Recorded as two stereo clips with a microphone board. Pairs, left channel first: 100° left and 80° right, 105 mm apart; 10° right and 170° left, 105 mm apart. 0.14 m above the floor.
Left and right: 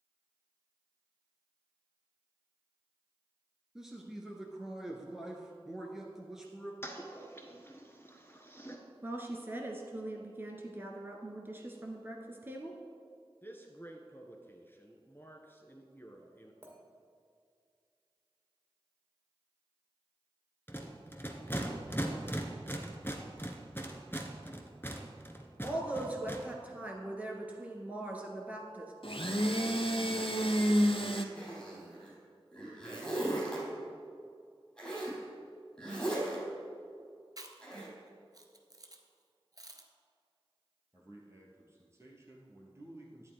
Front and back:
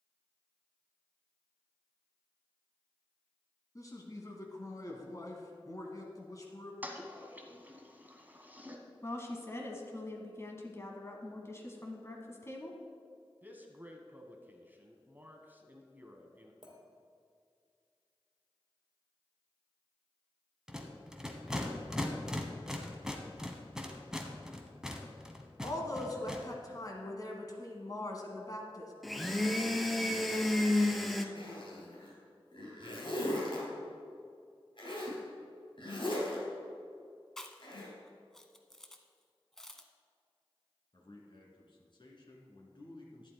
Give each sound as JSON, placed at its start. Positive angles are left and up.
{"t": 3.8, "sound": "a man speaking", "azimuth_deg": 5, "distance_m": 1.3}
{"t": 6.8, "sound": "a toilet flushing", "azimuth_deg": 125, "distance_m": 1.1}
{"t": 9.0, "sound": "a woman speaking", "azimuth_deg": -35, "distance_m": 1.2}
{"t": 13.4, "sound": "a man speaking", "azimuth_deg": 130, "distance_m": 1.1}
{"t": 16.6, "sound": "a clink", "azimuth_deg": -150, "distance_m": 2.0}
{"t": 20.7, "sound": "a rattle", "azimuth_deg": 95, "distance_m": 1.0}
{"t": 25.6, "sound": "a woman speaking", "azimuth_deg": -15, "distance_m": 1.5}
{"t": 29.0, "sound": "a blender", "azimuth_deg": 80, "distance_m": 0.8}
{"t": 31.4, "sound": "a zipper", "azimuth_deg": 15, "distance_m": 3.5}
{"t": 37.4, "sound": "chewing", "azimuth_deg": -95, "distance_m": 0.9}
{"t": 40.9, "sound": "a man speaking", "azimuth_deg": -25, "distance_m": 2.5}